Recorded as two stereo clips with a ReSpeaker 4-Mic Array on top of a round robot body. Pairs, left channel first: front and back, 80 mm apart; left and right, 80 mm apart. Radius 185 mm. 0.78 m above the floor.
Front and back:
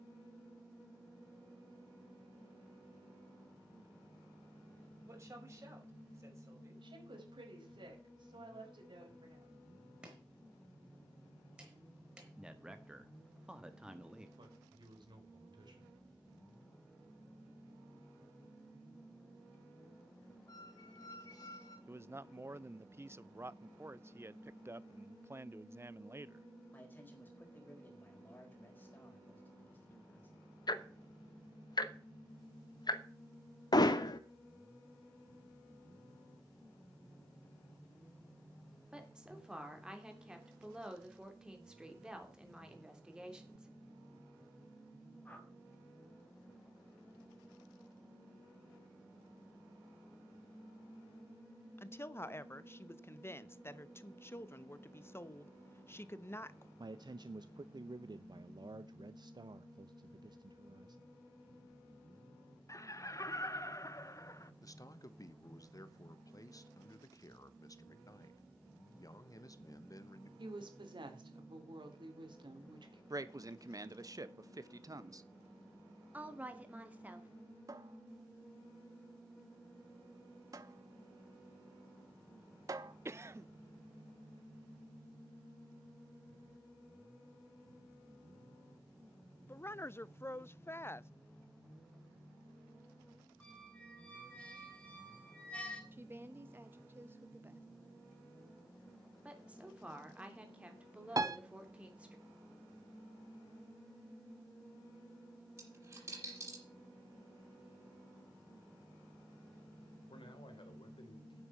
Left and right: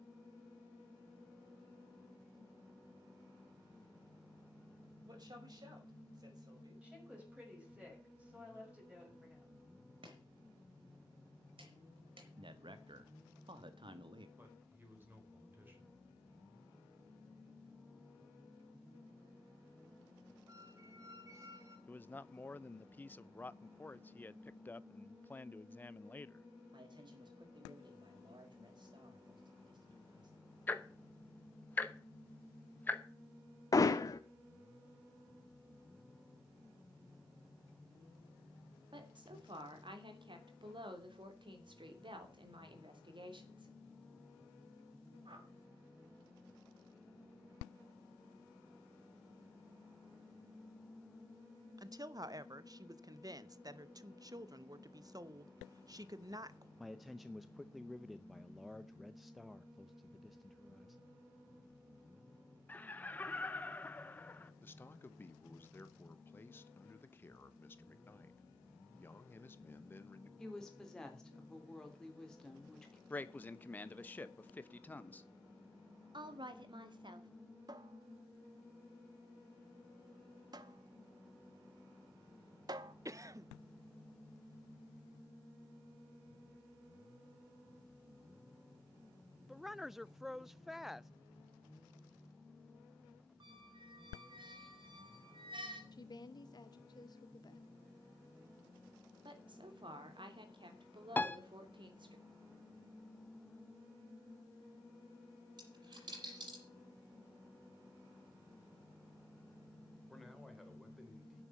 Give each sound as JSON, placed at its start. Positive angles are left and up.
{"t": 5.0, "sound": "a man speaking", "azimuth_deg": -125, "distance_m": 6.5}
{"t": 6.8, "sound": "a woman speaking", "azimuth_deg": -165, "distance_m": 5.5}
{"t": 10.0, "sound": "chopping", "azimuth_deg": -100, "distance_m": 5.0}
{"t": 12.4, "sound": "a man speaking", "azimuth_deg": -100, "distance_m": 1.6}
{"t": 14.4, "sound": "a man speaking", "azimuth_deg": -155, "distance_m": 4.5}
{"t": 20.5, "sound": "a squeak", "azimuth_deg": -40, "distance_m": 3.5}
{"t": 21.9, "sound": "a man speaking", "azimuth_deg": 145, "distance_m": 0.7}
{"t": 26.7, "sound": "a man speaking", "azimuth_deg": -65, "distance_m": 4.0}
{"t": 30.7, "sound": "ticking", "azimuth_deg": 20, "distance_m": 1.4}
{"t": 33.7, "sound": "hammering", "azimuth_deg": 40, "distance_m": 0.8}
{"t": 38.9, "sound": "a woman speaking", "azimuth_deg": -100, "distance_m": 3.0}
{"t": 45.2, "sound": "a whoosh", "azimuth_deg": -70, "distance_m": 2.5}
{"t": 51.8, "sound": "a woman speaking", "azimuth_deg": -55, "distance_m": 1.1}
{"t": 56.8, "sound": "a man speaking", "azimuth_deg": 180, "distance_m": 0.8}
{"t": 62.7, "sound": "laughter", "azimuth_deg": 25, "distance_m": 1.2}
{"t": 64.6, "sound": "a man speaking", "azimuth_deg": 30, "distance_m": 1.3}
{"t": 70.4, "sound": "a woman speaking", "azimuth_deg": 170, "distance_m": 3.5}
{"t": 73.1, "sound": "a man speaking", "azimuth_deg": 155, "distance_m": 1.5}
{"t": 76.1, "sound": "a woman speaking", "azimuth_deg": -110, "distance_m": 2.5}
{"t": 77.7, "sound": "a cupboard door", "azimuth_deg": -130, "distance_m": 0.8}
{"t": 83.0, "sound": "a cough", "azimuth_deg": -130, "distance_m": 0.8}
{"t": 89.5, "sound": "a woman speaking", "azimuth_deg": -10, "distance_m": 0.6}
{"t": 93.4, "sound": "a squeak", "azimuth_deg": -75, "distance_m": 2.5}
{"t": 95.9, "sound": "a woman speaking", "azimuth_deg": 120, "distance_m": 1.4}
{"t": 99.2, "sound": "a woman speaking", "azimuth_deg": -105, "distance_m": 3.0}
{"t": 101.2, "sound": "a piano", "azimuth_deg": 155, "distance_m": 1.1}
{"t": 105.6, "sound": "a dropped coin", "azimuth_deg": -125, "distance_m": 6.5}
{"t": 110.1, "sound": "a man speaking", "azimuth_deg": 0, "distance_m": 3.0}